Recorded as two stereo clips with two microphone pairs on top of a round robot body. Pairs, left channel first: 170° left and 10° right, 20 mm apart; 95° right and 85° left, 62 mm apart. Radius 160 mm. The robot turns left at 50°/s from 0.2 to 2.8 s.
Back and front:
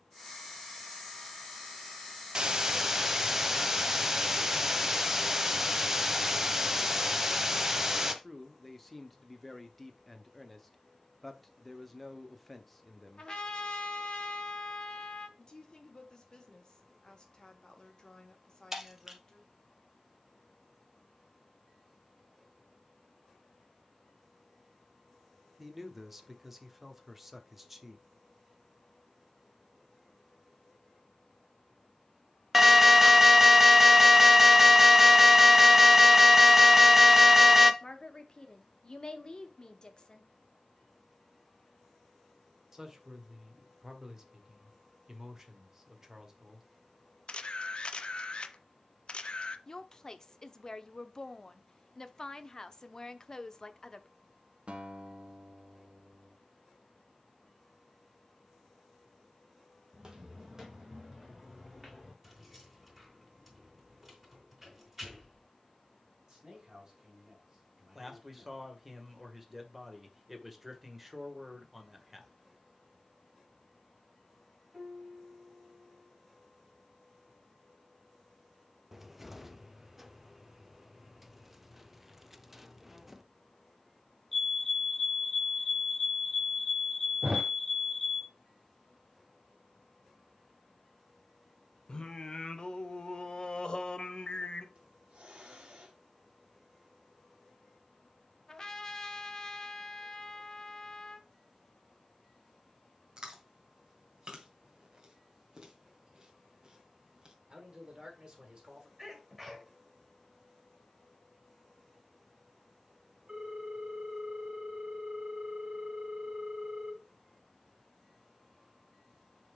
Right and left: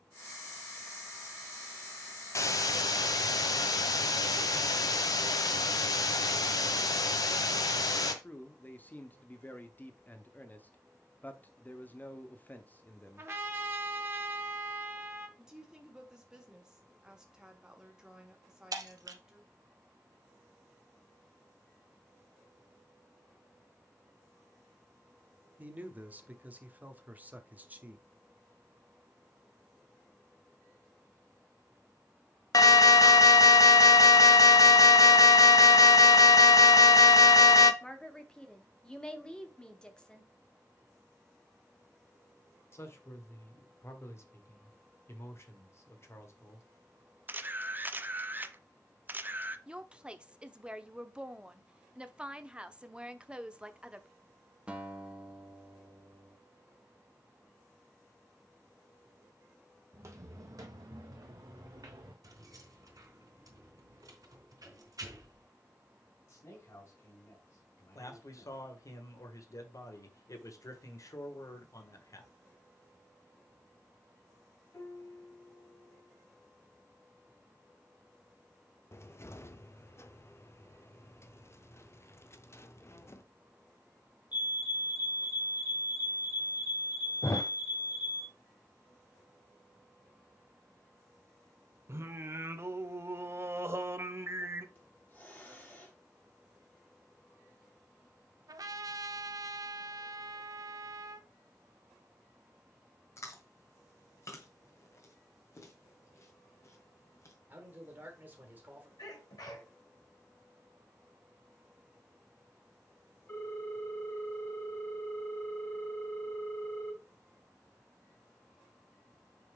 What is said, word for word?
True, they seemed to be very deep and earnest, but there was no offense in them. "What do you think about this business?" asked Tad Butler, drawing up beside Ned Rector. He knew this because he felt her suck his cheek. Margaret repeated, "You may leave me, Dixon." Such were the, properly speaking, emotions of Charles Gold. "Your place is where you were born, in a fine house and wearing clothes like other people." Snake House came next. Last we saw of him or his dead body, it was drifting shoreward on that path. Out into the darkness went his call for...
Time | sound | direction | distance
2.4 | a hiss | 55° right | 1.0 m
8.2 | a man speaking | 105° right | 1.0 m
13.2 | a trumpet | 130° left | 2.5 m
15.4 | a woman speaking | 150° left | 1.8 m
18.7 | breaking glass | 65° left | 0.9 m
25.6 | a man speaking | 55° left | 1.2 m
32.5 | an alarm | 85° right | 1.0 m
37.8 | a woman speaking | 175° right | 1.6 m
42.7 | a man speaking | 65° right | 2 m
47.3 | a camera shutter | 140° left | 0.6 m
49.7 | a woman speaking | 135° left | 1.0 m
54.7 | a guitar | 10° left | 1.1 m
59.9 | footsteps | 30° left | 1.3 m
62.2 | keys jangling | 75° left | 3 m
66.3 | a man speaking | 60° right | 4 m
68.0 | a man speaking | 85° right | 1.7 m
74.7 | a piano | 50° right | 3.5 m
78.9 | a cupboard door | 80° right | 0.8 m
84.3 | a fire alarm | 90° left | 2.5 m
87.2 | a thud | 55° right | 0.7 m
91.9 | singing | 130° left | 0.9 m
94.8 | a hiss | 35° right | 2.5 m
98.5 | a trumpet | 110° left | 0.7 m
103.2 | chewing | 55° right | 2.0 m
107.5 | a man speaking | 30° left | 2 m
109.0 | a sneeze | 90° right | 4 m
113.3 | a ringtone | 45° right | 2.5 m